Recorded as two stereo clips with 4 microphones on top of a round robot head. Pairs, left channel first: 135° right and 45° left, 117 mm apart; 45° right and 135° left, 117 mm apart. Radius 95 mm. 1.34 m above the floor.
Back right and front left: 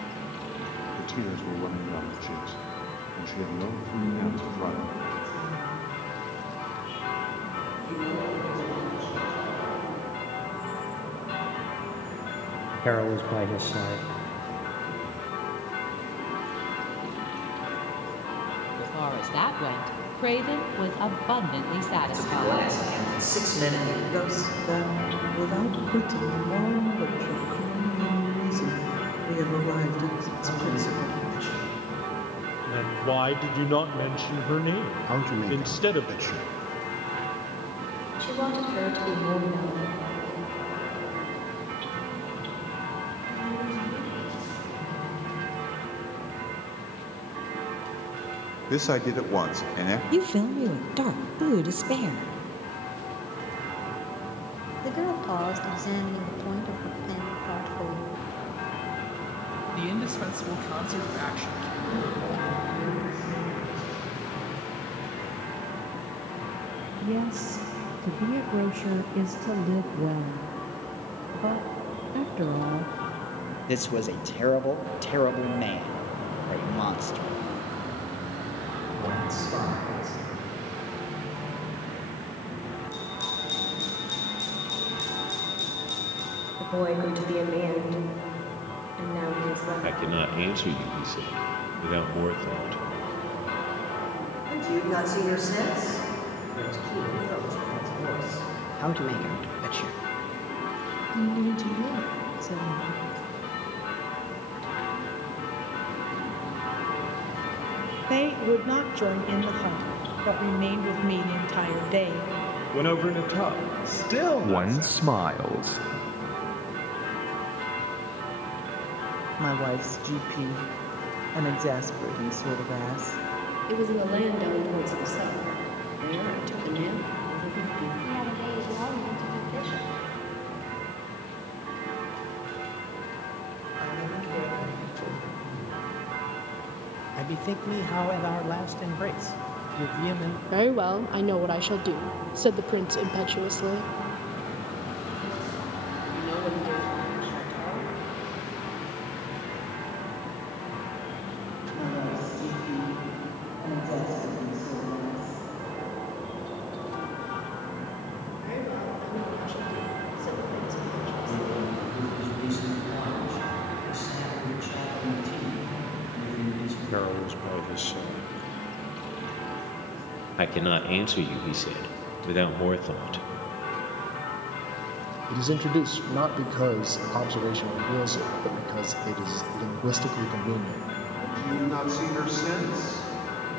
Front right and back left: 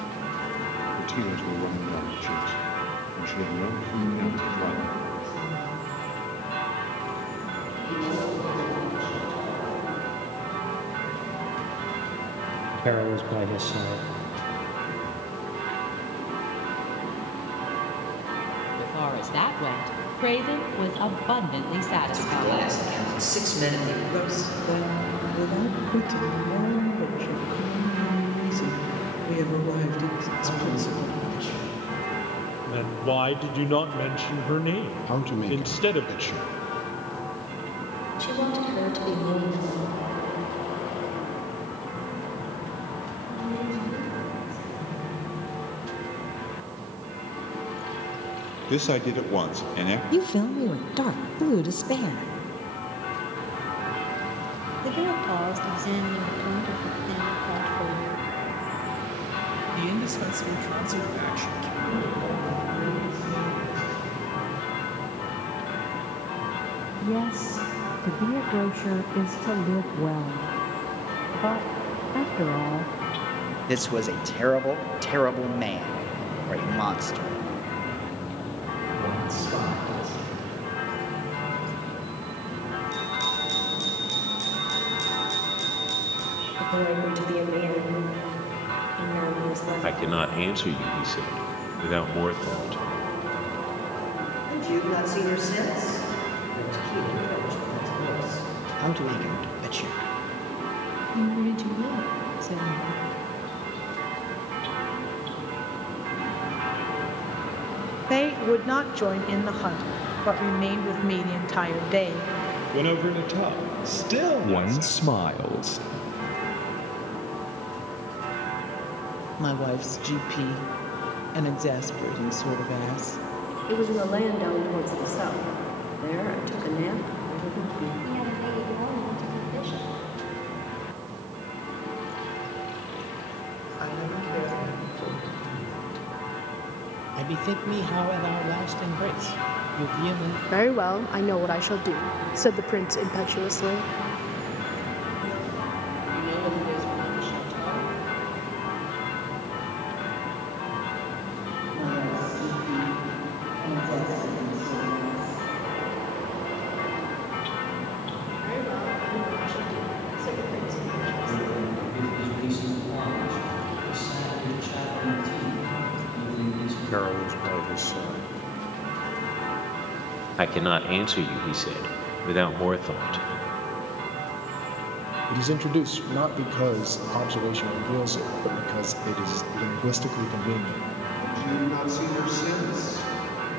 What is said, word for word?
The tears were running down her cheeks, and she had no clean hands to dry them. Carol was by his side. As far as that went, Craven was abundantly satisfied. Six men rubs without putting on the reason we have arrived at this place of operation. Then why did you not mention her name? How do you mean? Instead of the chief? She wanted her to be known as This I did at once, and after you fill me with dark blue despair. The girl paused, examining the point of her thin flat folder. The indecisive clouds of passion. Yes, to be a grocer is to live well. But, after all, this was a terrible, terrible man, or a monster. Boy went to be a man, and now he has left. I cannot answer you, he said, without more thought. And you've not seen her since? There was keen approach from his voice. How do I doubt the chick? And where did you live? Said Mother. They would not join in the hunt, but remained with me the entire day. Went over in a tub. Still one smiles. My wife's G P, an exasperating sort of ass. He was in the land down towards the south. There, I took a nap and waited with you. He had a very long to be bishop. I never cared much for him. I bethink me how at our last embrace, your vehement... Very well, I know what I shall do, said the prince impetuously. You know that he does not at the chateau? My wife's G P, an exasperating sort of ass. Very well, I know what I shall do, said the prince impetuously. Within his recent plunge, he sat with chaplain Teague within his... Carol was by his side. I cannot answer you, he said, without more thought. It is introduced not because observation reveals it, but because it is linguistically convenient. And you've not seen her since?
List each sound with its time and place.
1.0 s a man speaking: 80° right, 1.3 m
3.9 s a woman speaking: 175° right, 3.5 m
7.8 s a woman speaking: 100° right, 8.5 m
12.8 s a man speaking: 155° left, 0.9 m
18.8 s a woman speaking: 85° right, 0.9 m
22.0 s a man speaking: 120° left, 4.5 m
24.1 s a woman speaking: 65° right, 2 m
30.4 s a man speaking: 100° right, 7.5 m
32.7 s a woman speaking: 85° right, 0.9 m
35.1 s a man speaking: 20° right, 1.1 m
38.2 s a woman speaking: 55° right, 4.5 m
43.3 s a woman speaking: 110° left, 6.5 m
48.7 s a man speaking: 70° right, 1.1 m
50.1 s a woman speaking: 5° left, 0.9 m
54.8 s a woman speaking: 170° left, 1.5 m
59.7 s a man speaking: 130° left, 1.3 m
61.8 s a man speaking: 150° left, 9.5 m
67.0 s a woman speaking: 25° left, 0.5 m
73.7 s a man speaking: 140° right, 0.8 m
79.0 s a man speaking: 110° left, 5 m
82.9 s a bicycle bell: 155° left, 10 m
86.6 s a woman speaking: 125° left, 3 m
89.8 s a man speaking: 40° left, 1.0 m
94.5 s a man speaking: 70° right, 5 m
98.8 s a man speaking: 150° left, 1.4 m
101.1 s a woman speaking: 165° left, 1.4 m
108.1 s a woman speaking: 40° left, 1.0 m
112.7 s a man speaking: 155° left, 1.3 m
114.4 s a man speaking: 30° right, 0.6 m
119.4 s a woman speaking: 25° right, 0.9 m
123.7 s a woman speaking: 25° left, 2 m
128.0 s a woman speaking: 130° left, 1.8 m
133.8 s a man speaking: 5° left, 3 m
137.2 s a man speaking: 155° left, 0.8 m
140.5 s a woman speaking: 15° left, 0.6 m
146.1 s a woman speaking: 150° left, 3 m
151.7 s a woman speaking: 170° left, 4 m
158.4 s a woman speaking: 130° right, 5.5 m
161.3 s a man speaking: 100° right, 8 m
166.9 s a man speaking: 110° right, 1.0 m
170.4 s a man speaking: 145° right, 1.1 m
175.3 s a man speaking: 100° left, 1.0 m
181.2 s a man speaking: 50° right, 5 m